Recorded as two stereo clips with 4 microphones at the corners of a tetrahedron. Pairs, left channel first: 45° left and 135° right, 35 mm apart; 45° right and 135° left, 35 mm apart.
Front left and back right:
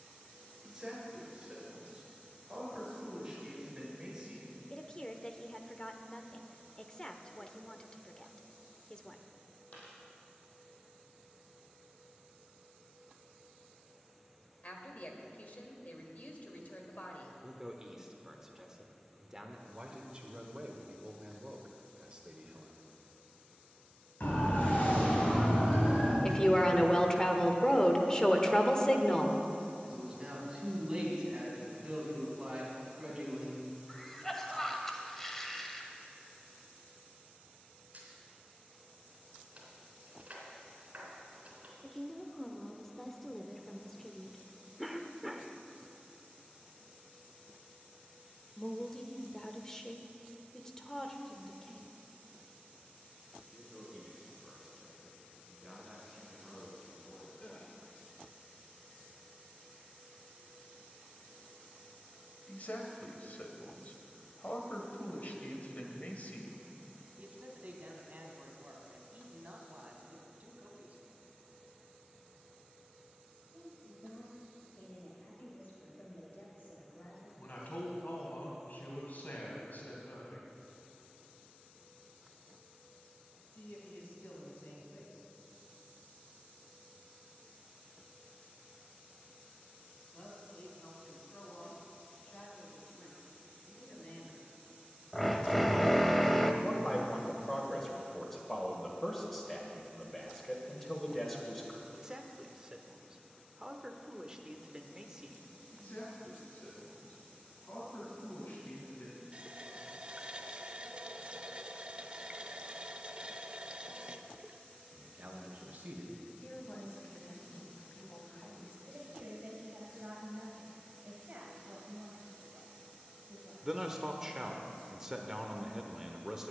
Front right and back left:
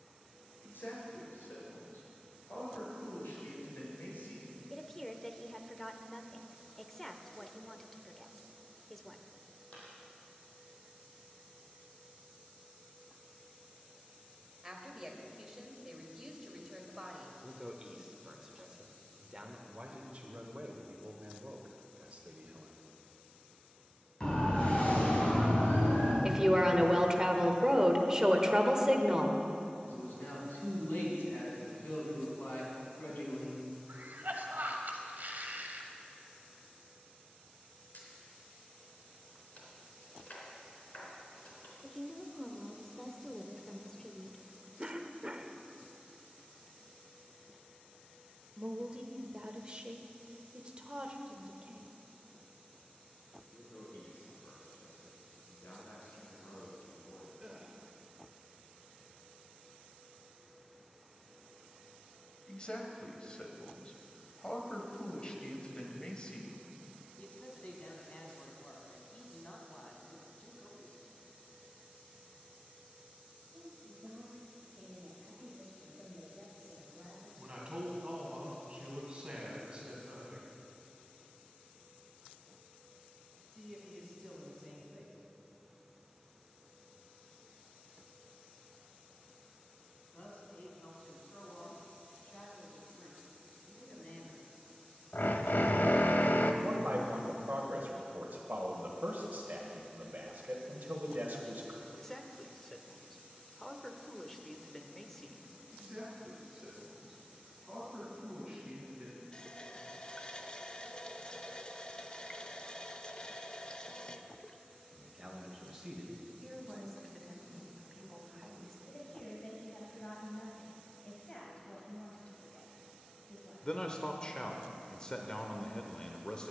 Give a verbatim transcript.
Exactly, said Holmes. However foolish the incident may seem. It appeared that he had forgotten nothing, except what he wanted to forget. His wife. After the execution, they refused to return the body. We'll go east, Byrne suggested. Damn it, why didn't you run away when the old man woke? Asked Lady Helen. If you are on a well-traveled road, show a trouble signal. As it was now too late to ask, Willoughby replied grudgingly. The Kingdom of Cornwall is thus delivered from this tribute. Molding and out of shape, it tottered and decayed. We'll go east first, down that second road before death. Exactly, said Holmes. However foolish the incident may seem. The attempt to take down the Ashford Park, and he did not fly with two copies. When I told Thelma, she looked sad and said nothing. See if he is still in the same place. Thus, Kate helped him throw off the shackles of truth and take a manner. One by one, the progress reports followed the first stacking of the basket until the desk was clear. Exactly, said Holmes. However foolish the incident may seem. Exactly, said Holmes. However foolish the incident. The calendars were seated. Here was the testimony of the old Highness. It appeared that he had forgotten nothing, except what he wanted to forget. Then I stopped shouting and sat down on the headland of rest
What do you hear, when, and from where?
0.6 s a man speaking: 55° right, 5 m
4.7 s a woman speaking: 20° left, 0.8 m
9.7 s a dropped coin: 5° right, 3.5 m
14.6 s a woman speaking: 60° left, 1.8 m
17.4 s a man speaking: 175° left, 1.2 m
19.7 s a man speaking: 175° left, 1.2 m
24.2 s a siren: 15° left, 3.5 m; by 26.1 s 25° right, 4.5 m
26.2 s a woman speaking: 85° left, 1.2 m
29.8 s a man speaking: 65° right, 3.5 m
33.9 s a cough: 125° left, 1.8 m
37.9 s a squeak: 80° right, 3.5 m
41.8 s a woman speaking: 10° right, 0.9 m
44.8 s a cough: 135° left, 0.8 m
48.6 s a woman speaking: 100° left, 0.9 m
53.5 s a man speaking: 40° right, 5 m
57.4 s a gasp: 65° left, 1.5 m
62.5 s a man speaking: 15° left, 1.7 m
67.2 s a man speaking: 90° right, 2.5 m
73.5 s a woman speaking: 35° left, 2.5 m
77.4 s a man speaking: 80° left, 2.5 m
83.5 s a man speaking: 45° left, 3.5 m
90.1 s a man speaking: 5° right, 3.5 m
95.1 s a drill: 40° right, 0.8 m
96.6 s a man speaking: 115° left, 1.5 m
101.9 s a man speaking: 95° right, 0.9 m
105.7 s a man speaking: 45° left, 4 m
109.3 s a running tap: 90° right, 0.6 m
114.9 s a man speaking: 135° right, 1.6 m
116.4 s a woman speaking: 45° left, 2 m
118.9 s a woman speaking: 90° right, 1.8 m
123.6 s a man speaking: 70° right, 0.9 m